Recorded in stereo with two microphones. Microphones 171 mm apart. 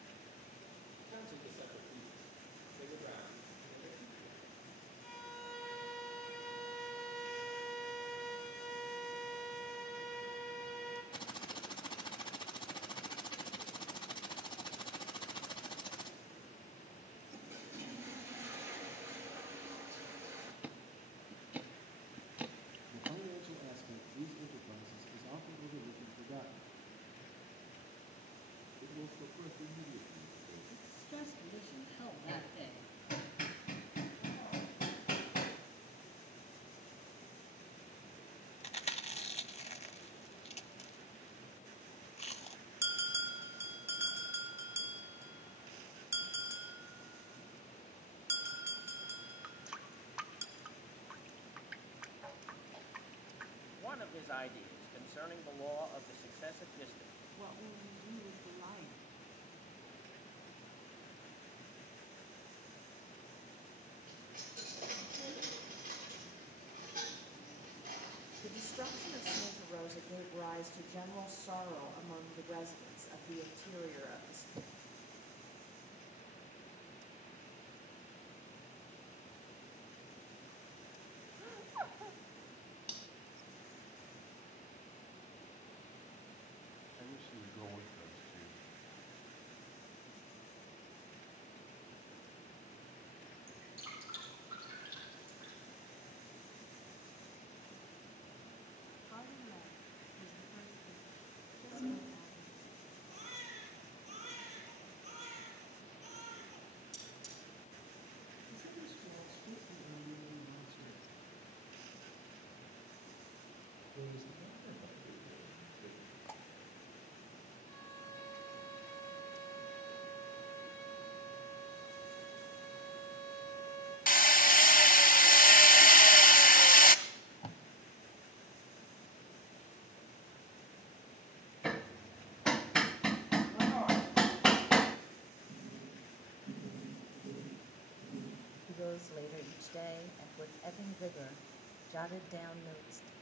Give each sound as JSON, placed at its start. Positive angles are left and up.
{"t": 1.0, "sound": "a man speaking", "side_deg": -50, "distance_m": 6.5}
{"t": 5.0, "sound": "a violin", "side_deg": 0, "distance_m": 4.5}
{"t": 11.1, "sound": "typing on a keyboard", "side_deg": 30, "distance_m": 1.3}
{"t": 17.3, "sound": "a toilet flushing", "side_deg": -15, "distance_m": 2.5}
{"t": 20.6, "sound": "ticking", "side_deg": -10, "distance_m": 0.8}
{"t": 22.9, "sound": "a man speaking", "side_deg": -35, "distance_m": 1.4}
{"t": 28.8, "sound": "a man speaking", "side_deg": -40, "distance_m": 1.9}
{"t": 30.7, "sound": "a man speaking", "side_deg": 35, "distance_m": 2.5}
{"t": 32.3, "sound": "hammering", "side_deg": 50, "distance_m": 1.4}
{"t": 38.6, "sound": "chewing", "side_deg": 40, "distance_m": 0.6}
{"t": 42.8, "sound": "a bell", "side_deg": -15, "distance_m": 1.4}
{"t": 49.4, "sound": "a running tap", "side_deg": -5, "distance_m": 0.8}
{"t": 53.8, "sound": "a man speaking", "side_deg": 10, "distance_m": 0.9}
{"t": 57.3, "sound": "a woman speaking", "side_deg": -35, "distance_m": 1.8}
{"t": 64.1, "sound": "a dropped coin", "side_deg": -50, "distance_m": 4.5}
{"t": 68.4, "sound": "a woman speaking", "side_deg": -10, "distance_m": 4.0}
{"t": 74.5, "sound": "a whoosh", "side_deg": -25, "distance_m": 0.6}
{"t": 81.4, "sound": "laughter", "side_deg": -10, "distance_m": 0.9}
{"t": 82.9, "sound": "cutlery clinking", "side_deg": -35, "distance_m": 1.0}
{"t": 87.0, "sound": "a man speaking", "side_deg": 5, "distance_m": 1.1}
{"t": 93.5, "sound": "dripping", "side_deg": -15, "distance_m": 7.0}
{"t": 99.1, "sound": "a woman speaking", "side_deg": 20, "distance_m": 1.7}
{"t": 101.7, "sound": "hammering", "side_deg": 20, "distance_m": 6.0}
{"t": 103.1, "sound": "a baby crying", "side_deg": -40, "distance_m": 4.5}
{"t": 106.9, "sound": "cutlery clinking", "side_deg": 0, "distance_m": 8.0}
{"t": 108.5, "sound": "a man speaking", "side_deg": -70, "distance_m": 4.5}
{"t": 113.9, "sound": "a man speaking", "side_deg": -60, "distance_m": 3.5}
{"t": 116.2, "sound": "a pop", "side_deg": 15, "distance_m": 2.0}
{"t": 117.7, "sound": "a violin", "side_deg": 15, "distance_m": 6.5}
{"t": 124.1, "sound": "hammering", "side_deg": 55, "distance_m": 0.6}
{"t": 127.0, "sound": "tape being pulled", "side_deg": 35, "distance_m": 0.7}
{"t": 131.6, "sound": "hammering", "side_deg": 5, "distance_m": 0.7}
{"t": 135.5, "sound": "writing", "side_deg": -80, "distance_m": 8.5}
{"t": 138.7, "sound": "a woman speaking", "side_deg": 15, "distance_m": 1.0}